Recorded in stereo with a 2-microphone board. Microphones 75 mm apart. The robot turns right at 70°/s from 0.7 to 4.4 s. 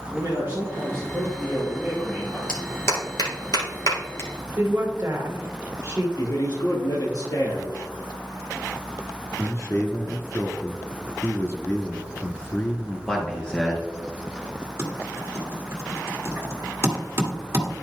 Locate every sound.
0.1 s a man speaking: 125° right, 2.5 m; by 2.4 s 10° right, 2.5 m
2.5 s a clap: 15° left (ahead or behind), 2.5 m; by 4.3 s 35° left (ahead or behind), 2.5 m
4.6 s a woman speaking: 40° right (ahead or behind), 2.0 m
6.2 s a man speaking: 60° left (ahead or behind), 3 m
9.4 s a man speaking: 35° left (ahead or behind), 1.2 m
13.1 s a man speaking: 10° left (ahead or behind), 2.5 m
14.8 s typing on a keyboard: 35° right (ahead or behind), 2.0 m